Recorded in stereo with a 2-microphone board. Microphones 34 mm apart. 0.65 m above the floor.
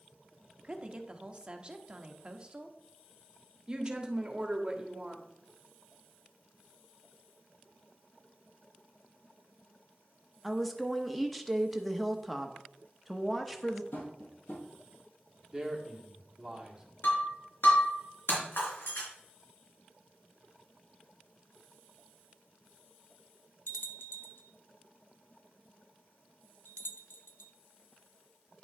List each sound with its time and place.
0.6 s a woman speaking: 30° right (ahead or behind), 1.0 m
3.7 s a woman speaking: 20° right (ahead or behind), 1.2 m
10.4 s a woman speaking: 5° left (ahead or behind), 0.8 m
13.9 s tapping: 80° left, 3 m
15.5 s a man speaking: 15° right (ahead or behind), 1.9 m
17.0 s breaking glass: 90° left, 4 m
23.7 s a bell: 75° left (ahead or behind), 0.7 m